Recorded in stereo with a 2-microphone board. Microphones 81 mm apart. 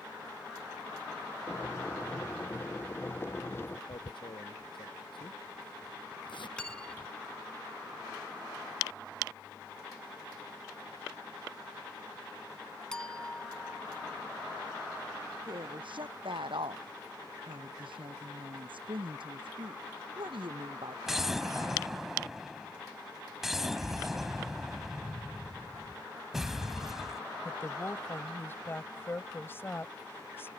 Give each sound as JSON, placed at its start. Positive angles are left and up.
{"t": 1.5, "sound": "boiling", "side_deg": 25}
{"t": 3.9, "sound": "tearing paper", "side_deg": 80}
{"t": 6.6, "sound": "cutlery clinking", "side_deg": 10}
{"t": 12.9, "sound": "a clink", "side_deg": 10}
{"t": 15.5, "sound": "a woman speaking", "side_deg": -85}
{"t": 21.1, "sound": "an explosion", "side_deg": -5}
{"t": 27.4, "sound": "a woman speaking", "side_deg": 30}